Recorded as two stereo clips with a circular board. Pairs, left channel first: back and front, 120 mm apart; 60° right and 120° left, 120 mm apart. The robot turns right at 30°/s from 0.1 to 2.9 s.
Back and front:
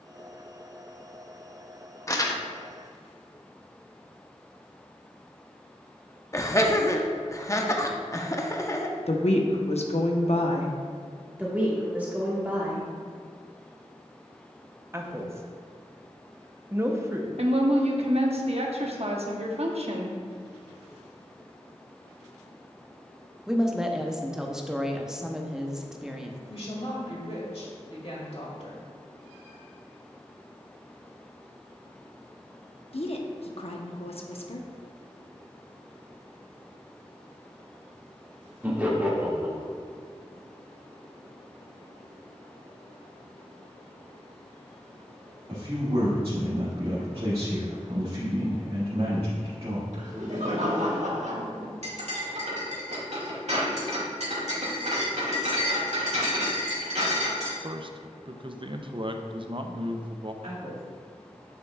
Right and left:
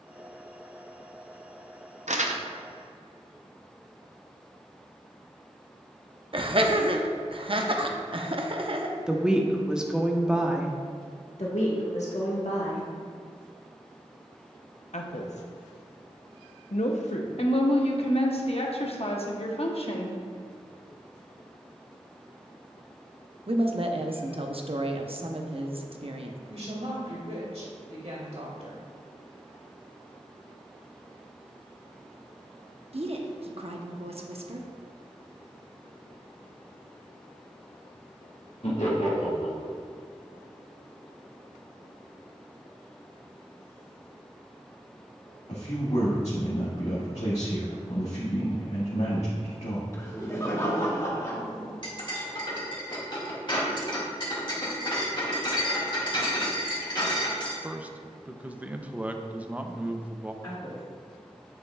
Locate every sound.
2.1 s crumpling: 115° left, 0.7 m; by 2.4 s 125° left, 0.7 m
6.3 s laughter: 125° left, 0.6 m
9.1 s a woman speaking: 155° right, 0.9 m
11.4 s a woman speaking: 75° right, 1.5 m
14.9 s a woman speaking: 70° right, 0.7 m
17.4 s a woman speaking: 30° right, 0.9 m
23.5 s a woman speaking: 85° left, 0.7 m
26.5 s a woman speaking: 150° left, 2 m
32.9 s a woman speaking: 150° left, 0.9 m
38.6 s laughter: 75° right, 2.0 m
45.5 s a man speaking: 40° right, 1.6 m
49.9 s laughter: 5° left, 1.6 m
51.8 s cutlery clinking: 15° right, 1.8 m
57.6 s a man speaking: 45° left, 0.5 m
60.4 s a woman speaking: straight ahead, 1.9 m